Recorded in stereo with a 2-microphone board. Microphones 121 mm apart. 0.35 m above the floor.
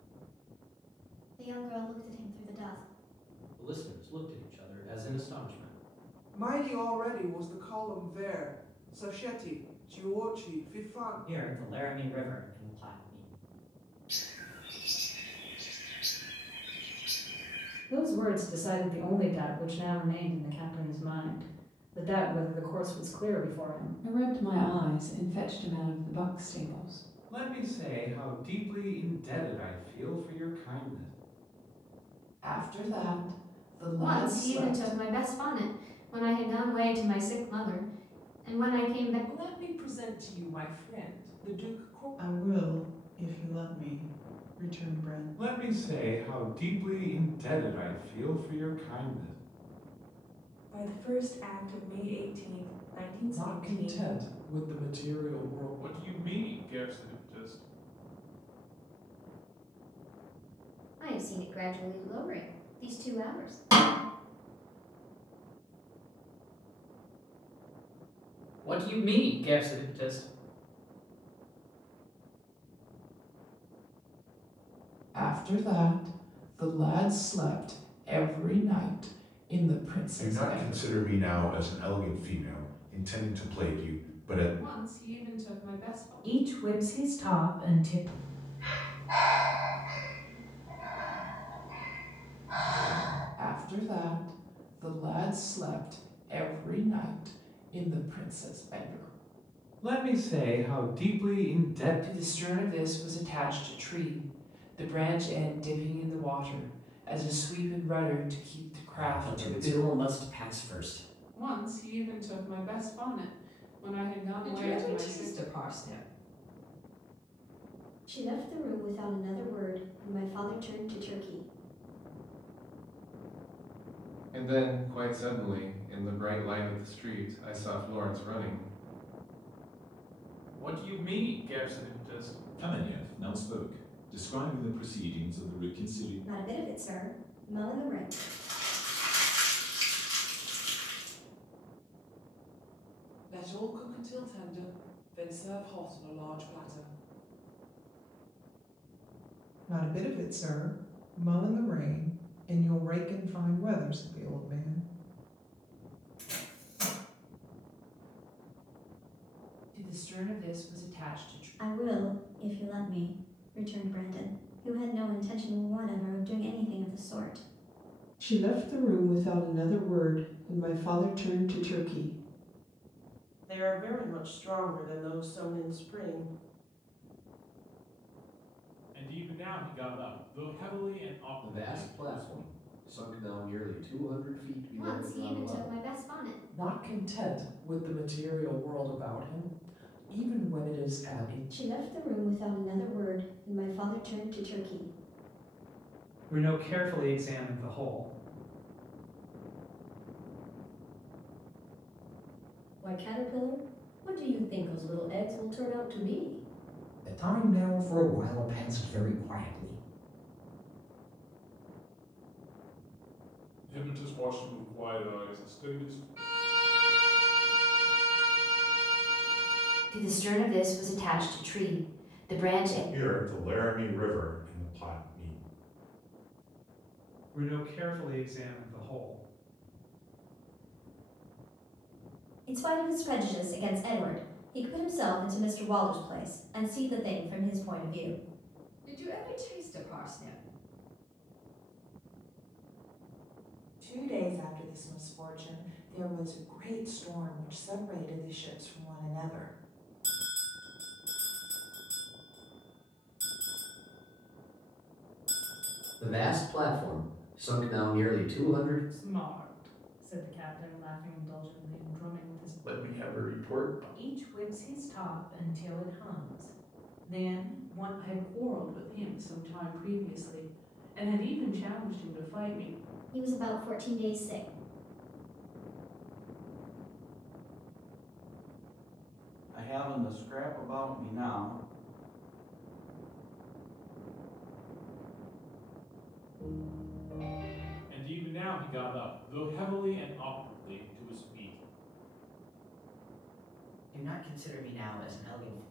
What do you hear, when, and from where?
1.4 s a woman speaking: 5° left (ahead or behind), 1.5 m
3.6 s a man speaking: 30° right (ahead or behind), 1.1 m
6.3 s a woman speaking: 5° right (ahead or behind), 1.3 m
11.3 s a man speaking: 15° left (ahead or behind), 1.2 m
14.1 s a bird: 30° right (ahead or behind), 1.1 m
17.9 s a woman speaking: 25° left (ahead or behind), 1.5 m
24.0 s a woman speaking: 35° left (ahead or behind), 1.3 m
27.3 s a man speaking: 10° left (ahead or behind), 1.3 m
32.4 s a woman speaking: 25° right (ahead or behind), 1.8 m
34.0 s a woman speaking: 5° left (ahead or behind), 1.8 m
39.3 s a woman speaking: 20° left (ahead or behind), 0.9 m
42.2 s a woman speaking: 10° right (ahead or behind), 1.2 m
45.4 s a man speaking: 5° right (ahead or behind), 1.6 m
50.7 s a woman speaking: 25° left (ahead or behind), 1.5 m
53.3 s a woman speaking: 15° right (ahead or behind), 1.1 m
55.8 s a man speaking: 25° right (ahead or behind), 0.8 m
61.0 s a woman speaking: 20° left (ahead or behind), 0.9 m
63.7 s a snare drum: 30° right (ahead or behind), 1.4 m
68.7 s a man speaking: 40° left (ahead or behind), 1.1 m
75.1 s a woman speaking: centre (ahead or behind), 1.6 m
80.2 s a man speaking: 20° right (ahead or behind), 1.0 m
84.6 s a woman speaking: 25° left (ahead or behind), 1.3 m
86.2 s a woman speaking: 10° right (ahead or behind), 1.5 m
88.1 s breathing: 15° right (ahead or behind), 1.7 m
93.4 s a woman speaking: 30° right (ahead or behind), 1.5 m
99.8 s a man speaking: 5° right (ahead or behind), 1.2 m
102.0 s a woman speaking: 25° right (ahead or behind), 1.4 m
108.9 s a man speaking: 20° left (ahead or behind), 0.9 m
111.3 s a woman speaking: 25° right (ahead or behind), 1.4 m
114.4 s a woman speaking: 10° right (ahead or behind), 1.7 m
118.1 s a woman speaking: 20° right (ahead or behind), 1.8 m
124.3 s a man speaking: 45° right (ahead or behind), 1.1 m
130.6 s a man speaking: 20° right (ahead or behind), 1.4 m
132.6 s a man speaking: 45° left (ahead or behind), 1.2 m
136.2 s a woman speaking: 15° right (ahead or behind), 1.2 m
138.1 s crumpling: 30° right (ahead or behind), 1.0 m
143.3 s a woman speaking: 35° left (ahead or behind), 1.0 m
149.7 s a woman speaking: 15° right (ahead or behind), 1.0 m
156.2 s tape being pulled: 5° left (ahead or behind), 1.4 m
159.7 s a woman speaking: 30° right (ahead or behind), 1.9 m
161.6 s a woman speaking: 5° right (ahead or behind), 1.7 m
168.2 s a woman speaking: 25° left (ahead or behind), 1.6 m
173.5 s a woman speaking: 25° left (ahead or behind), 1.6 m
178.9 s a man speaking: 20° right (ahead or behind), 0.9 m
181.4 s a man speaking: 30° left (ahead or behind), 1.5 m
184.8 s a woman speaking: 15° right (ahead or behind), 0.8 m
186.5 s a woman speaking: 20° right (ahead or behind), 0.9 m
191.5 s a woman speaking: 25° right (ahead or behind), 1.8 m
196.3 s a man speaking: 20° right (ahead or behind), 0.8 m
202.8 s a woman speaking: 20° left (ahead or behind), 0.9 m
207.1 s a man speaking: 25° left (ahead or behind), 1.7 m
213.7 s a man speaking: 35° left (ahead or behind), 1.3 m
216.2 s a violin: 25° right (ahead or behind), 1.0 m
219.9 s a woman speaking: 10° left (ahead or behind), 1.2 m
222.9 s a man speaking: 15° left (ahead or behind), 1.2 m
227.3 s a man speaking: 10° right (ahead or behind), 0.9 m
232.5 s a woman speaking: 40° right (ahead or behind), 1.1 m
238.8 s a woman speaking: 25° left (ahead or behind), 1.8 m
243.8 s a woman speaking: 20° right (ahead or behind), 1.2 m
250.0 s a bell: 35° left (ahead or behind), 1.3 m
256.0 s a man speaking: 10° left (ahead or behind), 1.4 m
258.9 s a woman speaking: 15° right (ahead or behind), 1.6 m
262.6 s a man speaking: 30° right (ahead or behind), 1.2 m
263.9 s a woman speaking: 20° left (ahead or behind), 1.8 m
268.0 s a woman speaking: 20° right (ahead or behind), 1.1 m
273.1 s a woman speaking: 20° right (ahead or behind), 0.8 m
279.5 s a man speaking: 30° right (ahead or behind), 1.3 m
286.4 s a piano: 5° right (ahead or behind), 0.9 m
287.9 s a man speaking: 30° left (ahead or behind), 1.2 m
293.9 s a man speaking: 15° right (ahead or behind), 1.6 m